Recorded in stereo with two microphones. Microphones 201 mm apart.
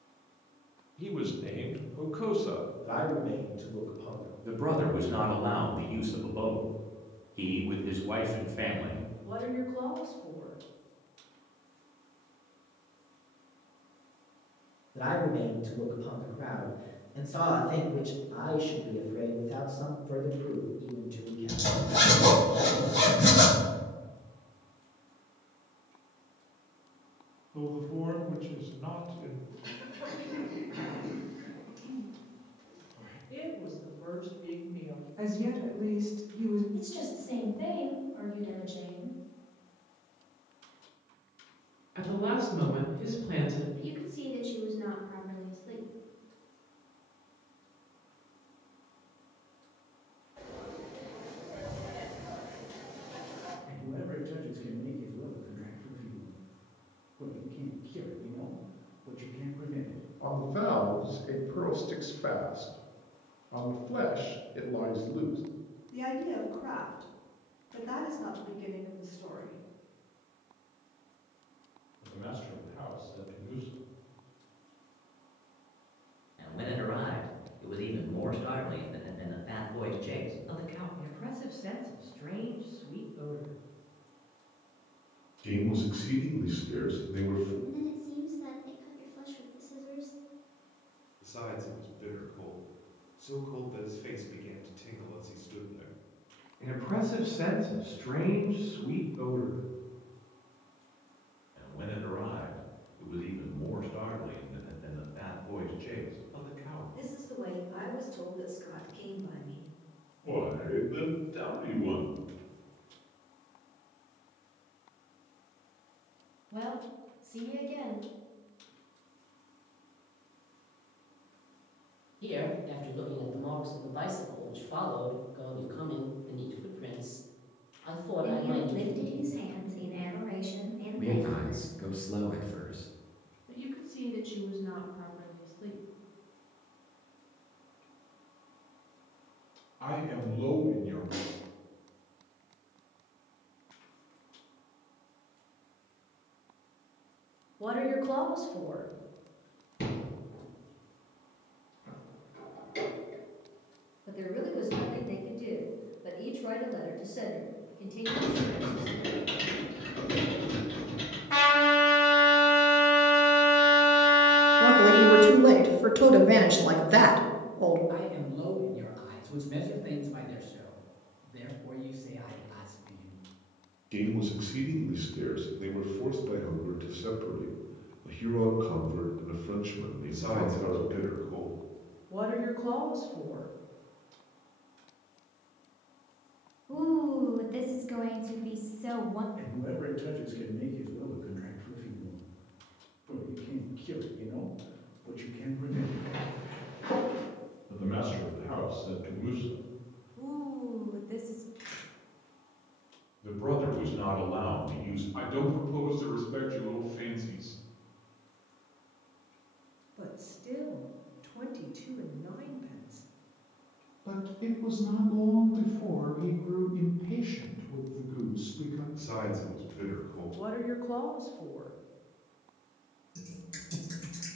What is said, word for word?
He was named Hokosa. Guy remained to look upon them. The brother was not allowed the use of a bow. He, with his wife and family... What are your claws for? Guy remained to look upon the crowd, and saw a thing which I should be afraid without some further proof even to recount. Though the form which is not in the book. It was the first big meal. As yet, at least, he was... It's just the same thing, argued Emma Jane. At the last moment, his plans had... But you could see that she was not properly asleep. And whoever judges can make his will a contractual feud. Well, you can't cure it, you know, but you can prevent it. On the valves, a pearl sticks fast. On the flesh, it lies loose. The idea of craft, but that is not the beginning of the story. The master of the house had to use them. And when it arrived, it was even more startling than had been the fat boy's chase of the cow. The oppressive sense of strange, sweet odor. Jane was exceedingly scarce. They were full. And then it seems that they cut your flesh with the scissors. Besides, it was bitter cold. So cold that his face began to tingle as he stood there. An oppressive sense of strange, sweet odor. And when it arrived, it was even more startling than had been the fat boy's chase of the coward. This is the way I was told that Scott came by me. Why, the dowdy one. Well, see you again. Here, after looking at the marks of the bicycle which followed, going and coming, the neat footprints, I thought and I might... And lifted his hands in adoration and thankfulness. Realize, go slow at first. But you could see that she was not properly asleep. I am low in your room. What are your claws for? But there really was nothing they could do, but each write a letter to Cedric, containing assurances. Luckily, you were too late, for Tota vanished like that. Old. I am low in your eyes, which measure things by their show. Therefore you say I blaspheme. Jane was exceedingly scarce. They were forced by hunger to separate. A Huron convert and a Frenchman named Besides, it was bitter cold. What are your claws for? Ooh, this is going to be so wonderful. And whoever it touches can make his will a contractual feud. Well, you can't cure it, you know, but you can prevent it. But the master of the house said to Musa. Ooh, this is... The brother was not allowed to use... I don't propose to respect your little fancies. But still, twenty-two and ninepence. But it was not long before he grew impatient with the goose because... Besides, it was bitter cold. What are your claws for?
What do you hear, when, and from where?
1.0 s a man speaking: centre (ahead or behind), 0.7 m
2.8 s a man speaking: 35° left (ahead or behind), 1.0 m
4.4 s a man speaking: 15° right (ahead or behind), 0.8 m
9.2 s a woman speaking: 70° left (ahead or behind), 1.6 m
14.9 s a man speaking: 35° left (ahead or behind), 1.1 m
21.5 s a zipper: 70° left (ahead or behind), 1.4 m
27.5 s a man speaking: centre (ahead or behind), 1.3 m
29.5 s throat clearing: 20° right (ahead or behind), 1.2 m
33.3 s a woman speaking: 15° left (ahead or behind), 0.9 m
35.2 s a woman speaking: 15° right (ahead or behind), 0.8 m
36.7 s a woman speaking: 30° left (ahead or behind), 2.0 m
42.0 s a woman speaking: 50° right (ahead or behind), 1.1 m
43.7 s a woman speaking: 70° left (ahead or behind), 1.4 m
50.4 s frying: 10° right (ahead or behind), 1.1 m
53.6 s a man speaking: 15° right (ahead or behind), 0.7 m
60.2 s a man speaking: 65° left (ahead or behind), 0.7 m
65.9 s a woman speaking: 70° left (ahead or behind), 1.0 m
72.0 s a man speaking: 75° left (ahead or behind), 1.8 m
76.4 s a man speaking: 60° left (ahead or behind), 1.1 m
81.0 s a man speaking: 45° left (ahead or behind), 1.1 m
85.4 s a man speaking: 85° left, 1.9 m
87.7 s a woman speaking: 15° left (ahead or behind), 0.7 m
91.2 s a man speaking: 35° left (ahead or behind), 0.9 m
96.6 s a man speaking: 70° left (ahead or behind), 1.8 m
101.5 s a man speaking: 45° left (ahead or behind), 1.6 m
106.9 s a woman speaking: 70° left (ahead or behind), 1.6 m
110.2 s a man speaking: 85° left, 1.9 m
116.5 s a woman speaking: 50° right (ahead or behind), 1.0 m
122.2 s a woman speaking: 65° left (ahead or behind), 1.8 m
128.2 s a woman speaking: 50° right (ahead or behind), 1.0 m
131.0 s a man speaking: 5° left (ahead or behind), 0.7 m
133.5 s a woman speaking: 75° left (ahead or behind), 0.7 m
139.8 s a man speaking: 40° left (ahead or behind), 1.5 m
141.1 s a snare drum: 75° right (ahead or behind), 0.7 m
147.6 s a woman speaking: 5° right (ahead or behind), 0.9 m
149.8 s a rattle: 60° left (ahead or behind), 1.6 m
154.1 s a woman speaking: 40° left (ahead or behind), 1.0 m
158.1 s typing on a keyboard: 80° left, 1.8 m
161.3 s a trumpet: 15° left (ahead or behind), 1.2 m
164.6 s a woman speaking: 65° right (ahead or behind), 0.5 m
167.9 s a man speaking: 60° right (ahead or behind), 0.9 m
173.9 s a man speaking: 40° right (ahead or behind), 0.7 m
180.1 s a man speaking: 35° right (ahead or behind), 1.1 m
182.1 s a woman speaking: 15° right (ahead or behind), 0.8 m
186.7 s a woman speaking: 5° right (ahead or behind), 0.8 m
189.3 s a man speaking: 30° left (ahead or behind), 1.6 m
195.7 s a zipper: 65° left (ahead or behind), 1.6 m
197.7 s a man speaking: 65° left (ahead or behind), 1.7 m
200.2 s a woman speaking: 10° right (ahead or behind), 0.6 m
201.6 s a crack: 75° left (ahead or behind), 1.1 m
203.2 s a man speaking: 30° left (ahead or behind), 1.8 m
205.1 s a man speaking: 20° left (ahead or behind), 1.2 m
210.0 s a woman speaking: 55° right (ahead or behind), 0.7 m
214.1 s a woman speaking: 25° left (ahead or behind), 0.7 m
218.9 s a man speaking: 50° left (ahead or behind), 1.7 m
220.3 s a woman speaking: 10° left (ahead or behind), 0.6 m
223.2 s typing on a keyboard: 20° left (ahead or behind), 1.7 m